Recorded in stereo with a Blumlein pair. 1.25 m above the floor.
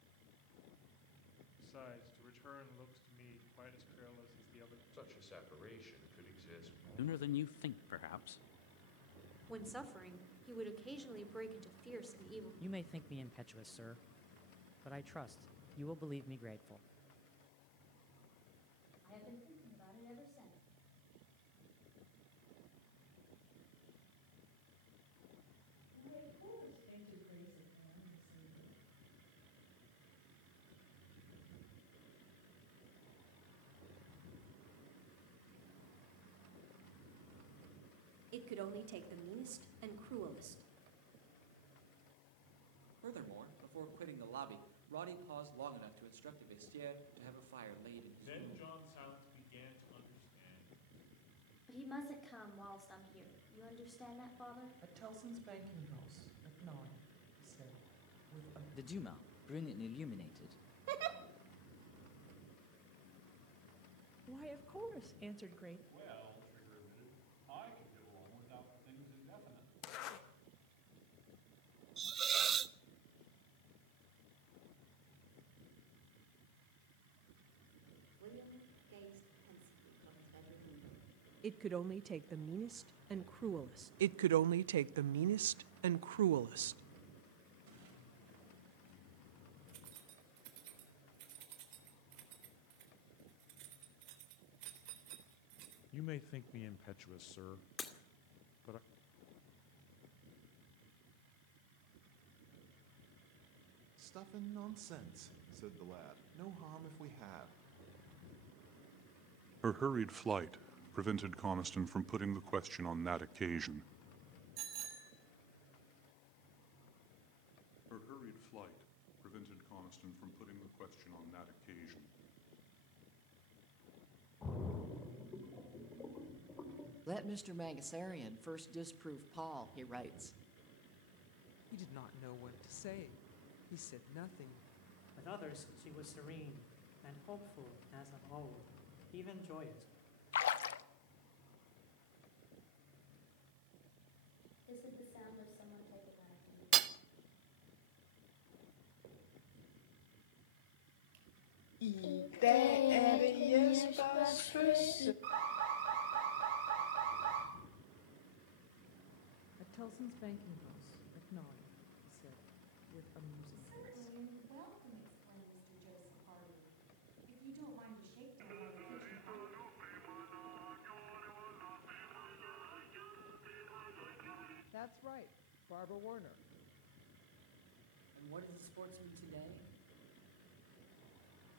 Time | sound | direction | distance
1.6 | a man speaking | 25° left | 2.5 m
4.9 | a man speaking | 15° left | 5 m
7.0 | a man speaking | 60° left | 0.5 m
9.5 | a woman speaking | 5° right | 3.5 m
12.6 | a man speaking | straight ahead | 0.6 m
19.0 | a woman speaking | 25° left | 7 m
25.9 | a woman speaking | 65° left | 6.5 m
38.3 | a woman speaking | 50° right | 2.5 m
43.0 | a man speaking | 60° right | 2.5 m
48.2 | a man speaking | 55° left | 6 m
51.7 | a woman speaking | 10° left | 4 m
54.8 | a woman speaking | 30° right | 6.5 m
58.7 | a man speaking | 20° left | 1.7 m
60.9 | a giggle | 50° right | 2 m
64.3 | a woman speaking | 5° right | 1.8 m
65.9 | a man speaking | 45° right | 7.5 m
69.8 | a zipper | 40° left | 2 m
72.0 | a hiss | 25° right | 0.8 m
78.2 | a woman speaking | 60° right | 4.5 m
81.4 | a woman speaking | 20° right | 0.5 m
84.0 | a woman speaking | 60° right | 0.5 m
87.7 | a splash | 55° right | 8.5 m
89.7 | keys jangling | 45° right | 3.5 m
95.9 | a man speaking | 40° left | 0.6 m
97.8 | breaking glass | 20° left | 2 m
104.0 | a man speaking | 40° right | 1.9 m
109.6 | a man speaking | 20° right | 0.5 m
114.6 | a bicycle bell | 35° right | 6.5 m
117.9 | a man speaking | 40° left | 2.5 m
124.4 | a splash | 20° left | 4 m
127.1 | a woman speaking | 5° right | 1.8 m
131.7 | a woman speaking | 50° left | 0.8 m
135.2 | a man speaking | 35° left | 3.5 m
140.3 | a splash | 65° left | 0.9 m
143.1 | typing on a keyboard | 60° left | 5.5 m
146.7 | hammering | 30° right | 1.1 m
149.0 | a finger snap | 55° right | 4.5 m
151.8 | singing | 55° left | 0.7 m
155.2 | an alarm | 60° right | 9 m
159.6 | a woman speaking | 45° left | 1.4 m
163.6 | a woman speaking | 55° right | 8.5 m
168.4 | singing | 35° right | 3 m
174.7 | a woman speaking | 55° left | 0.6 m
178.2 | a man speaking | 70° right | 2 m